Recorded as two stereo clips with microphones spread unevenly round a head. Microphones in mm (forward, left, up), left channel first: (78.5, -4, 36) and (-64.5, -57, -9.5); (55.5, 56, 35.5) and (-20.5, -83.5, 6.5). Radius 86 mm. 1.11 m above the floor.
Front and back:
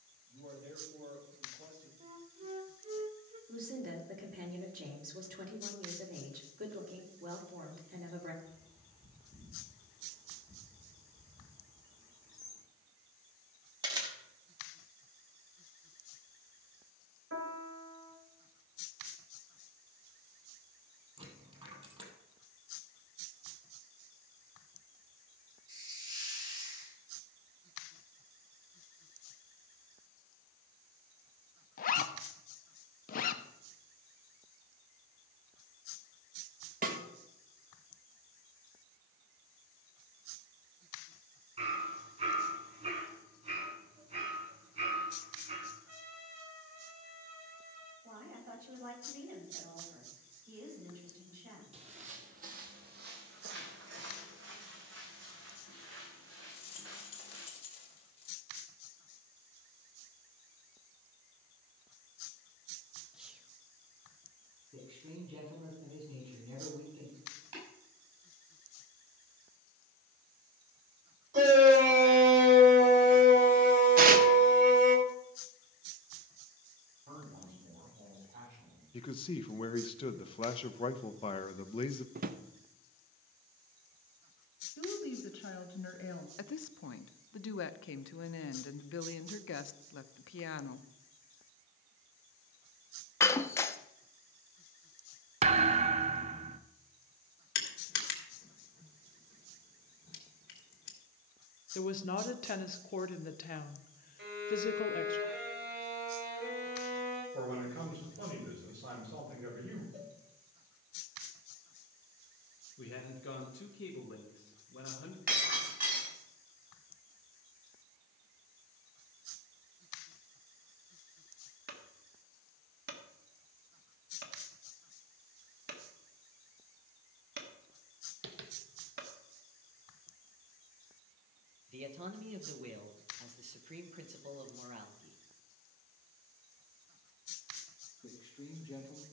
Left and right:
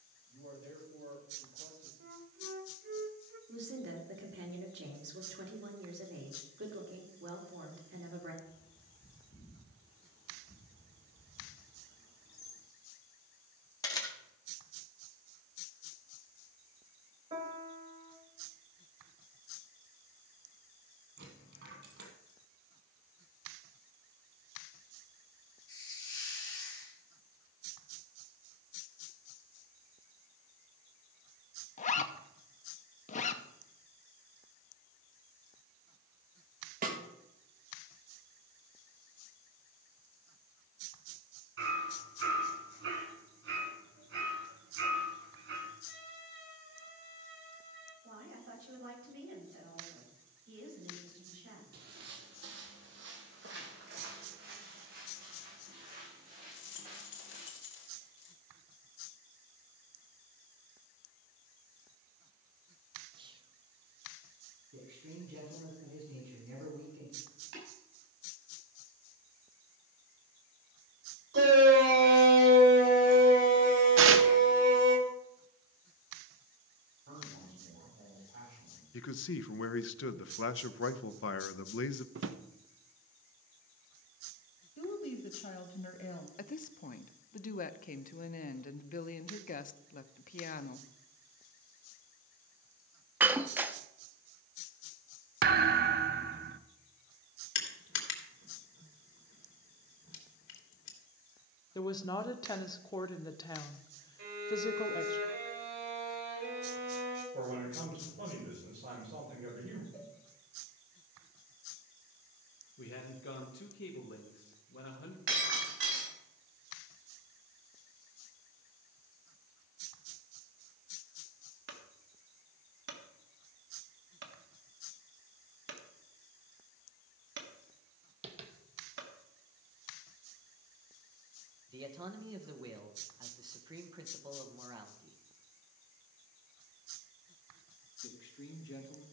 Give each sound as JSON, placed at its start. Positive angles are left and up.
{"t": 0.3, "sound": "a man speaking", "azimuth_deg": -145, "distance_m": 6.0}
{"t": 2.0, "sound": "a flute", "azimuth_deg": -115, "distance_m": 1.0}
{"t": 3.5, "sound": "a woman speaking", "azimuth_deg": -135, "distance_m": 3.5}
{"t": 8.4, "sound": "a bird", "azimuth_deg": 100, "distance_m": 3.0}
{"t": 13.8, "sound": "a camera shutter", "azimuth_deg": 130, "distance_m": 1.5}
{"t": 17.3, "sound": "a piano", "azimuth_deg": 175, "distance_m": 2.5}
{"t": 21.2, "sound": "a dropped coin", "azimuth_deg": -100, "distance_m": 2.5}
{"t": 25.7, "sound": "a hiss", "azimuth_deg": 130, "distance_m": 2.0}
{"t": 31.8, "sound": "a zipper", "azimuth_deg": 35, "distance_m": 0.8}
{"t": 36.8, "sound": "a snare drum", "azimuth_deg": -150, "distance_m": 1.7}
{"t": 41.6, "sound": "hammering", "azimuth_deg": -115, "distance_m": 6.5}
{"t": 45.9, "sound": "a trumpet", "azimuth_deg": -155, "distance_m": 5.5}
{"t": 48.0, "sound": "a woman speaking", "azimuth_deg": -130, "distance_m": 7.0}
{"t": 51.7, "sound": "footsteps", "azimuth_deg": -105, "distance_m": 1.6}
{"t": 56.5, "sound": "a rattle", "azimuth_deg": 75, "distance_m": 1.8}
{"t": 63.1, "sound": "whispering", "azimuth_deg": -95, "distance_m": 0.6}
{"t": 64.7, "sound": "a man speaking", "azimuth_deg": -105, "distance_m": 3.0}
{"t": 67.5, "sound": "tapping", "azimuth_deg": -115, "distance_m": 6.0}
{"t": 71.3, "sound": "a shout", "azimuth_deg": -125, "distance_m": 5.5}
{"t": 74.0, "sound": "tearing paper", "azimuth_deg": -125, "distance_m": 1.0}
{"t": 77.1, "sound": "a man speaking", "azimuth_deg": -130, "distance_m": 6.5}
{"t": 78.9, "sound": "a man speaking", "azimuth_deg": 85, "distance_m": 0.6}
{"t": 82.2, "sound": "a drawer", "azimuth_deg": -125, "distance_m": 0.6}
{"t": 84.8, "sound": "a woman speaking", "azimuth_deg": 20, "distance_m": 1.2}
{"t": 86.4, "sound": "a woman speaking", "azimuth_deg": 20, "distance_m": 0.6}
{"t": 93.2, "sound": "breaking glass", "azimuth_deg": -35, "distance_m": 0.6}
{"t": 95.4, "sound": "a thud", "azimuth_deg": -110, "distance_m": 0.6}
{"t": 97.5, "sound": "crushing", "azimuth_deg": 55, "distance_m": 2.5}
{"t": 101.8, "sound": "a woman speaking", "azimuth_deg": -5, "distance_m": 0.9}
{"t": 104.2, "sound": "a violin", "azimuth_deg": -140, "distance_m": 5.0}
{"t": 107.3, "sound": "a man speaking", "azimuth_deg": -150, "distance_m": 5.0}
{"t": 109.9, "sound": "a cowbell", "azimuth_deg": 140, "distance_m": 3.5}
{"t": 112.8, "sound": "a man speaking", "azimuth_deg": 45, "distance_m": 1.7}
{"t": 115.3, "sound": "breaking glass", "azimuth_deg": -130, "distance_m": 5.0}
{"t": 121.7, "sound": "a clunk", "azimuth_deg": -140, "distance_m": 1.5}
{"t": 128.2, "sound": "tapping", "azimuth_deg": -175, "distance_m": 1.0}
{"t": 131.7, "sound": "a man speaking", "azimuth_deg": -175, "distance_m": 1.3}
{"t": 138.0, "sound": "a man speaking", "azimuth_deg": 90, "distance_m": 2.0}